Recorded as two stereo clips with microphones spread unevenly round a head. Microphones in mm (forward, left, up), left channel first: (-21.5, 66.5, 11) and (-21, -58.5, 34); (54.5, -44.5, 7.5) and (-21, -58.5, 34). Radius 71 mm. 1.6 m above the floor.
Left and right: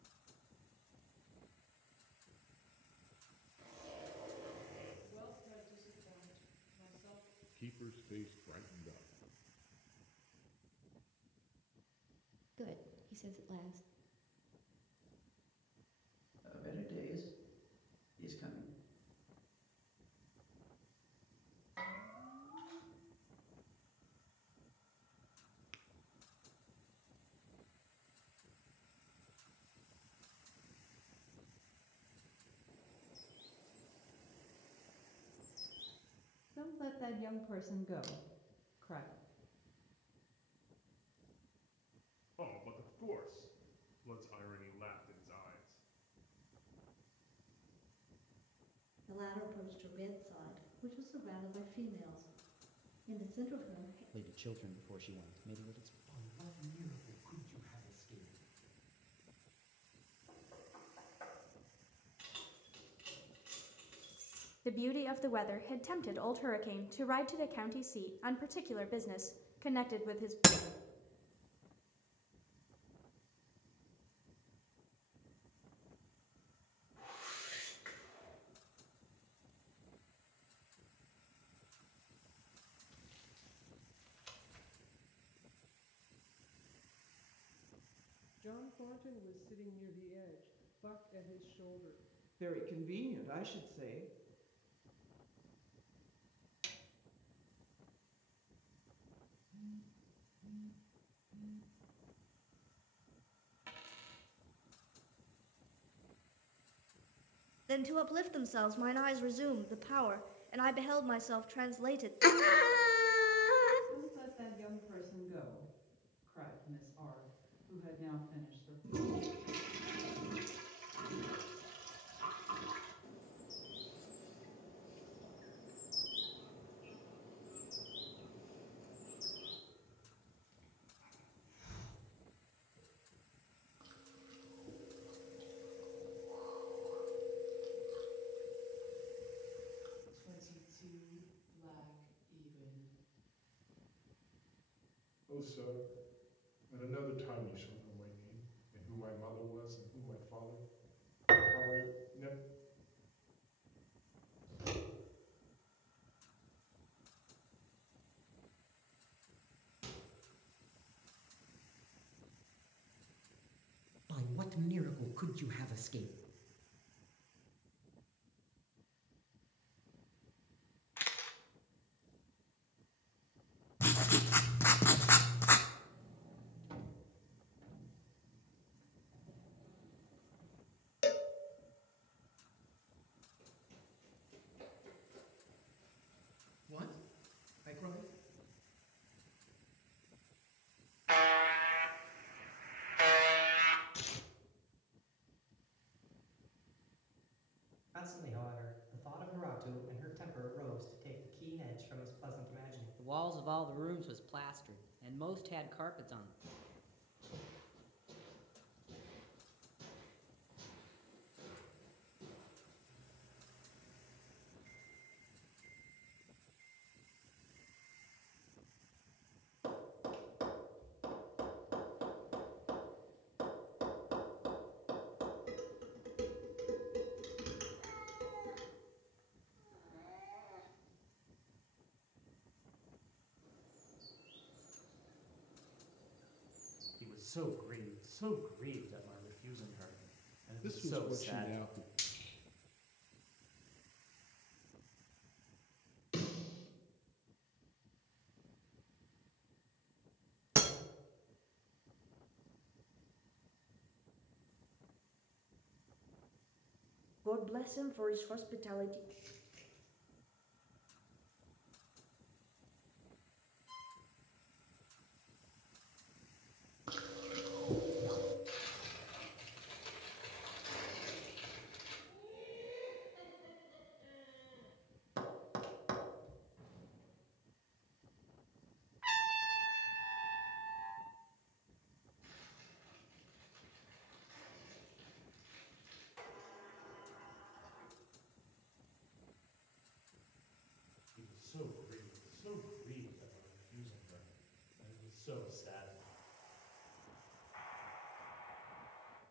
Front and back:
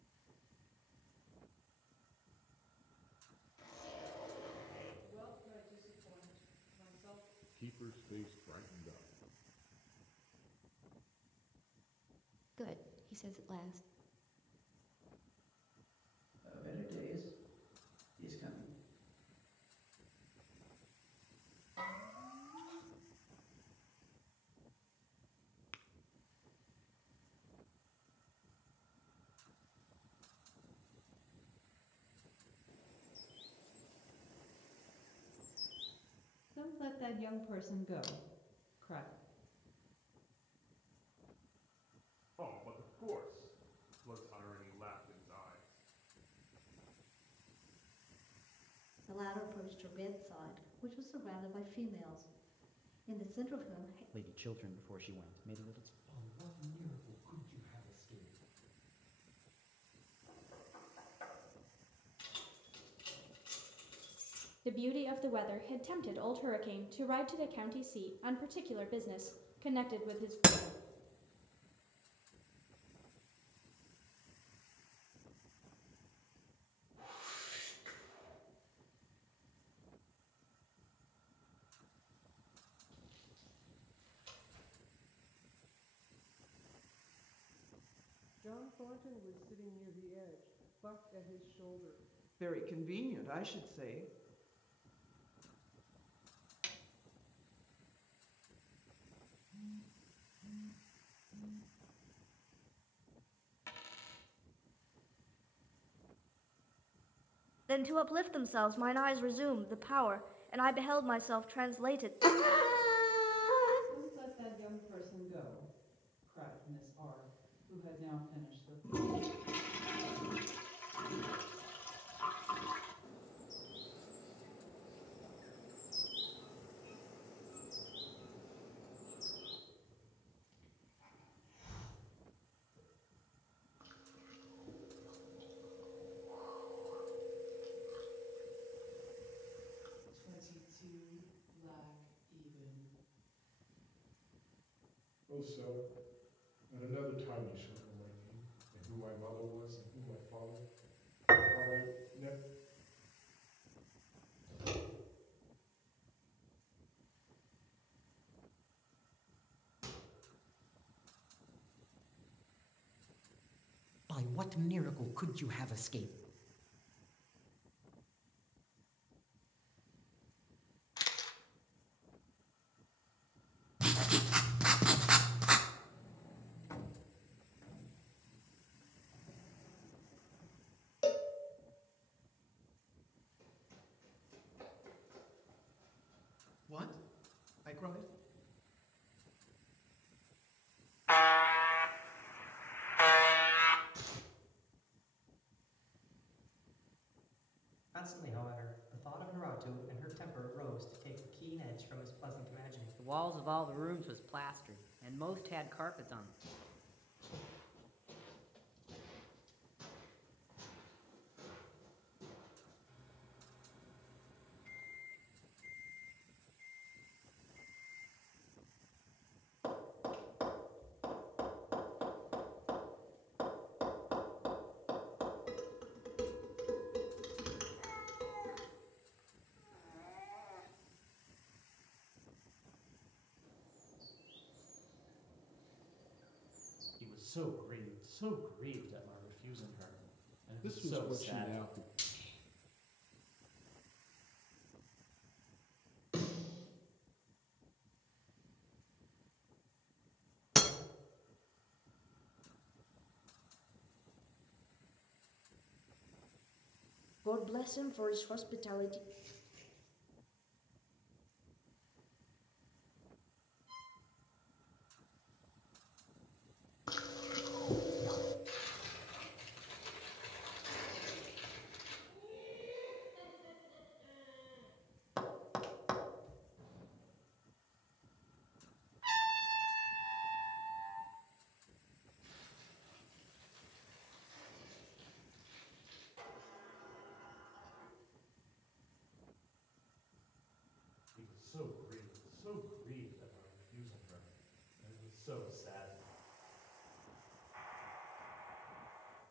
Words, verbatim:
Well, could I disappoint myself? Keeper's face brightened up. Good, he says at last. A better days is coming. So let that young person go, cried. Oh, but of course, Blood's irony laughed in his eyes. The latter approached her bedside, which was surrounded by females. In the center of whom Lady Chiltern, before she went, made a little... By what miracle could you have escaped? The beauty of the weather had tempted old Hurricane to ride to the county seat on particular business connected with his... John Thornton was sitting near the edge, Buck at his shoulder. Very convenient, I should say. Then to uplift themselves mine eyes resumed the power, and I beheld myself translated. Don't let that young person go, cried Miss R, who had now finished her. Twenty-two black even. Oh, sir, at another time you shall know my name, and who my mother was, and who my father. How I never... By what miracle could you have escaped? What? I cried. Constantly, however, the thought of Naratu and her temper rose to take the keen edge from his pleasant imagining. The walls of all the rooms was plastered, and most had carpets on them. He was so grieved, so grieved at my refusing her, and it this was so was sad. Now... God bless him for his hospitality. He was so grieved, so grieved at my refusing her, and it was so sad.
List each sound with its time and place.
3.6 s a zipper: 30° right, 2 m
5.0 s a woman speaking: 105° left, 4.5 m
7.4 s a man speaking: 60° left, 0.6 m
12.6 s a woman speaking: 100° right, 0.9 m
16.4 s a man speaking: 145° left, 3 m
21.8 s a bell: 170° right, 6 m
25.7 s tapping: 50° right, 0.6 m
32.7 s a bird: 20° left, 0.5 m
36.6 s a woman speaking: 20° left, 1.0 m
38.0 s a camera shutter: 30° right, 0.7 m
42.4 s a man speaking: 115° left, 0.8 m
49.1 s a woman speaking: 80° right, 3.5 m
54.1 s a man speaking: 125° right, 0.7 m
56.1 s a man speaking: straight behind, 4.5 m
60.3 s knocking: 25° left, 2.5 m
62.2 s keys jangling: 10° right, 3.5 m
64.7 s a woman speaking: 165° left, 0.8 m
70.4 s breaking glass: 160° right, 0.7 m
77.0 s a whoosh: 170° left, 5.5 m
82.9 s sawing: straight behind, 2 m
88.4 s a woman speaking: 115° left, 0.6 m
92.4 s a woman speaking: 100° right, 1.0 m
96.6 s a snare drum: 115° right, 1.1 m
99.5 s a phone buzzing: 90° right, 3.5 m
103.7 s a dropped coin: 55° right, 1.2 m
107.7 s a woman speaking: 105° right, 0.5 m
112.2 s a scream: 70° left, 0.7 m
113.9 s a woman speaking: 165° right, 5.5 m
118.8 s a toilet flushing: 60° right, 1.7 m
123.0 s a bird: 65° left, 2.5 m
129.7 s a hiss: 70° left, 2.5 m
133.8 s chewing: 135° right, 1.6 m
140.1 s a woman speaking: 155° right, 4.5 m
145.3 s a man speaking: 155° left, 4 m
151.3 s a piano: 125° right, 0.8 m
154.5 s scissors: 155° right, 5.5 m
159.8 s a microwave: 130° right, 1.9 m
164.1 s a man speaking: 80° right, 1.1 m
171.0 s a camera shutter: 5° left, 0.6 m
173.8 s writing: 170° left, 0.6 m
175.8 s a sliding door: 55° right, 0.9 m
181.0 s a cowbell: 75° left, 0.5 m
183.4 s running footsteps: 125° right, 6 m; by 186.6 s 110° right, 5 m
186.7 s a man speaking: 90° right, 1.7 m
191.1 s a buzzer: 60° right, 1.0 m
193.9 s tearing paper: 125° left, 0.8 m
197.9 s a man speaking: 20° right, 4 m
203.0 s a man speaking: 120° right, 0.8 m
206.4 s footsteps: 25° right, 2.5 m; by 212.8 s 135° right, 5 m
212.9 s a microwave: 65° right, 3.5 m
219.6 s tapping: 105° right, 4.5 m
225.5 s dishes clattering: 95° right, 4.5 m
227.7 s a cat meowing: 55° right, 1.4 m
233.4 s a bird: 145° right, 4 m
237.0 s a man speaking: 155° right, 1.7 m
240.6 s a man speaking: 50° left, 0.9 m
242.0 s frying: 70° left, 1.9 m
246.1 s a snare drum: 115° left, 5.5 m
250.6 s breaking glass: 115° right, 0.9 m
257.2 s a woman speaking: 10° right, 0.9 m
259.1 s crumpling: 175° right, 6 m
263.7 s a violin: straight behind, 5 m
266.9 s chewing: 30° right, 0.8 m
268.4 s tearing paper: 30° left, 2.5 m
272.1 s laughter: 155° right, 3 m
275.2 s tapping: 80° right, 1.8 m
276.6 s an explosion: 170° right, 4.5 m
279.0 s a trumpet: 170° right, 2 m
282.2 s tearing paper: 165° right, 5 m
286.2 s a sliding door: straight behind, 6 m
291.2 s a man speaking: 120° left, 4 m
296.0 s an explosion: 150° left, 2 m